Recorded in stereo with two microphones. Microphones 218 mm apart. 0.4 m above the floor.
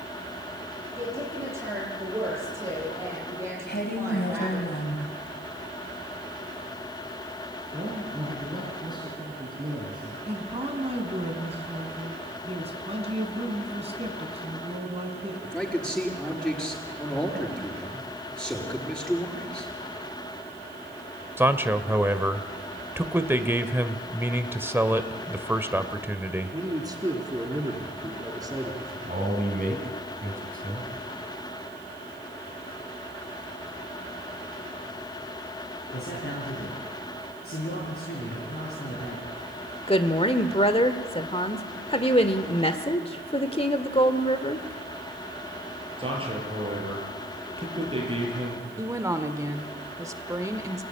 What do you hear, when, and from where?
1.0 s a woman speaking: 15° right (ahead or behind), 9.5 m
3.7 s a woman speaking: 55° left (ahead or behind), 2.5 m
7.7 s a man speaking: 20° right (ahead or behind), 4.5 m
10.2 s a woman speaking: 30° right (ahead or behind), 4 m
15.4 s a man speaking: 5° left (ahead or behind), 6 m
21.4 s a man speaking: 10° right (ahead or behind), 1.2 m
26.5 s a man speaking: 20° right (ahead or behind), 4.5 m
29.0 s a man speaking: 45° right (ahead or behind), 4.5 m
35.9 s a man speaking: 50° left (ahead or behind), 6 m
39.9 s a woman speaking: 30° left (ahead or behind), 1.2 m
46.0 s a man speaking: 25° right (ahead or behind), 8 m
48.8 s a woman speaking: 15° right (ahead or behind), 1.1 m